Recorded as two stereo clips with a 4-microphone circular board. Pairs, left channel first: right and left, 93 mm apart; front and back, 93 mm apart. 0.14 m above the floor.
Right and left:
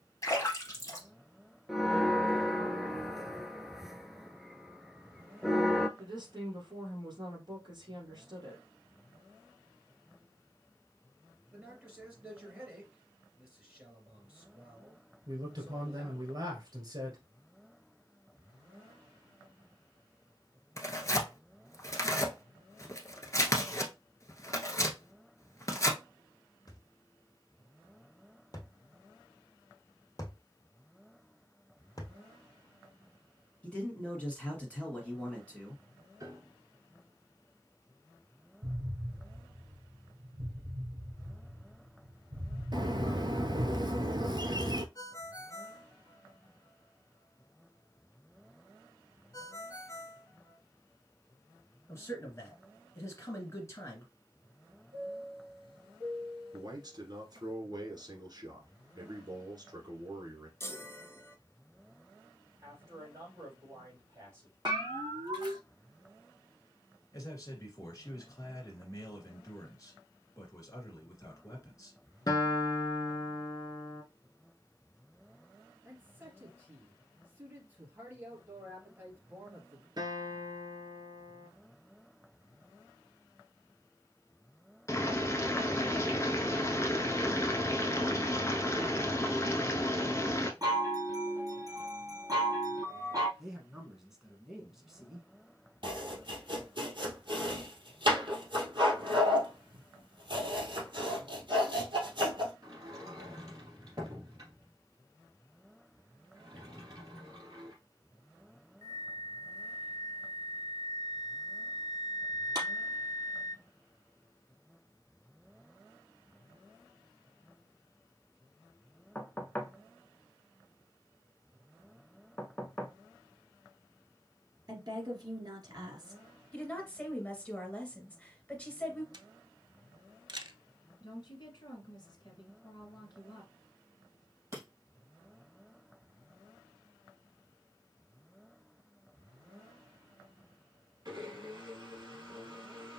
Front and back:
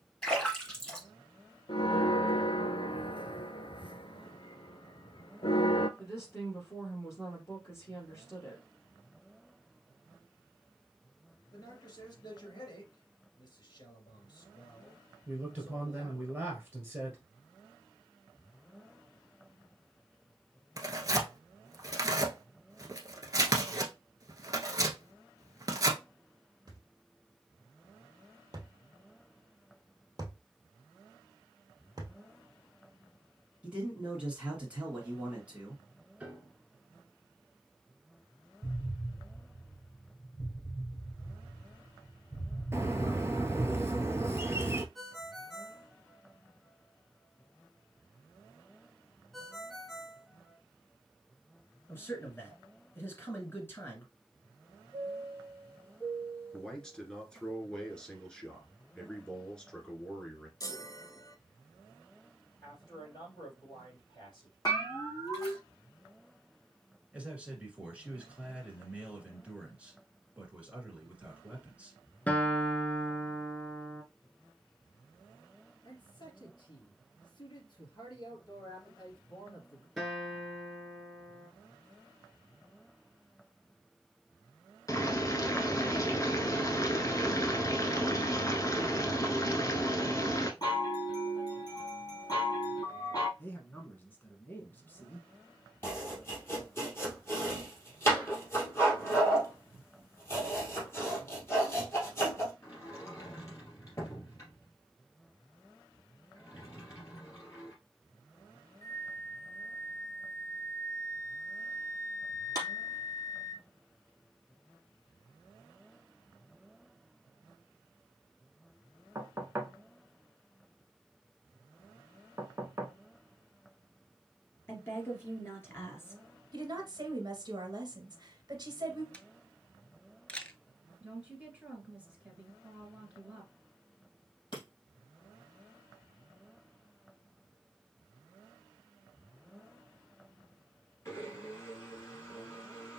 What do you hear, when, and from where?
0.2 s a splash: 75° right, 1.6 m
1.7 s a bell: 5° left, 0.5 m
6.0 s a woman speaking: 60° left, 3 m
11.5 s a man speaking: 25° left, 2.5 m
15.3 s a man speaking: 110° left, 1.5 m
20.8 s tearing paper: 140° right, 0.9 m
26.7 s a thud: 135° right, 1.4 m
33.6 s a man speaking: 135° right, 1.7 m
36.2 s a piano: 110° left, 1.3 m
38.6 s an explosion: 65° left, 3.5 m
42.7 s a bird: 120° left, 0.6 m
45.0 s a ringtone: 90° right, 1.0 m
51.9 s a man speaking: 50° right, 1.8 m
54.9 s a chime: 70° left, 3 m
56.5 s a man speaking: 80° left, 1.7 m
60.6 s a chime: 35° right, 0.6 m
62.6 s a man speaking: 40° left, 3.5 m
64.7 s a bell: 50° left, 3 m
67.1 s a man speaking: 110° right, 1.9 m
72.3 s a guitar: 70° right, 0.6 m
75.8 s a man speaking: 30° left, 3 m
80.0 s a guitar: 85° left, 1.7 m
84.9 s boiling: 45° right, 0.9 m
90.6 s a chime: 40° left, 2 m
93.4 s a man speaking: 15° left, 1.2 m
95.8 s chopping: 65° left, 2.5 m
102.6 s a sliding door: 50° left, 2.5 m
108.8 s a flute: 50° right, 0.9 m
112.5 s a clap: 50° left, 3 m
119.2 s knocking: 150° right, 0.8 m
124.7 s a woman speaking: 60° left, 2.5 m
126.5 s a woman speaking: 160° right, 2 m
129.1 s a camera shutter: 75° left, 0.5 m
131.0 s a woman speaking: 105° right, 1.9 m
134.5 s breaking glass: 35° left, 3 m
141.1 s a blender: 55° left, 2.5 m